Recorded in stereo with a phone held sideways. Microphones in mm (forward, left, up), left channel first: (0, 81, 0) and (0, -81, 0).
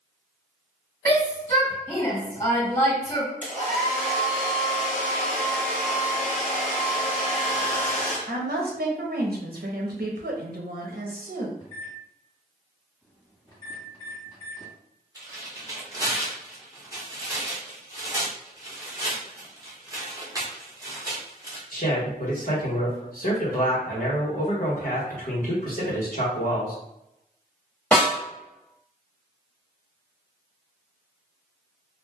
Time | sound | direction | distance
1.1 | a shout | 30° left (ahead or behind) | 1.6 m
3.4 | a hair dryer | 50° left (ahead or behind) | 1.3 m
8.3 | a woman speaking | 70° right (ahead or behind) | 0.8 m
11.6 | a microwave | 30° left (ahead or behind) | 1.7 m
15.2 | tearing paper | 20° right (ahead or behind) | 1.0 m
21.7 | a man speaking | 60° left (ahead or behind) | 1.2 m
27.9 | a snare drum | 10° left (ahead or behind) | 1.5 m